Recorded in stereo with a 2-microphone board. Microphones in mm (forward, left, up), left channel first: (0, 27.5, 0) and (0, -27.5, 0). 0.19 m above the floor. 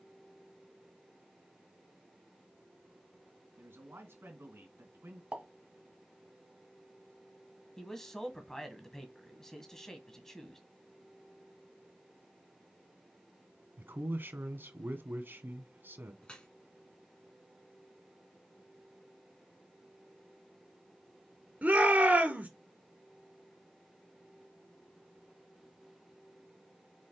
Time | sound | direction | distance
3.6 | a man speaking | 50° right (ahead or behind) | 2.5 m
5.3 | a pop | 20° right (ahead or behind) | 1.4 m
7.8 | a man speaking | 10° left (ahead or behind) | 1.4 m
13.8 | a man speaking | 40° right (ahead or behind) | 1.3 m
16.2 | dripping | 15° left (ahead or behind) | 1.3 m
21.6 | a shout | 30° right (ahead or behind) | 3 m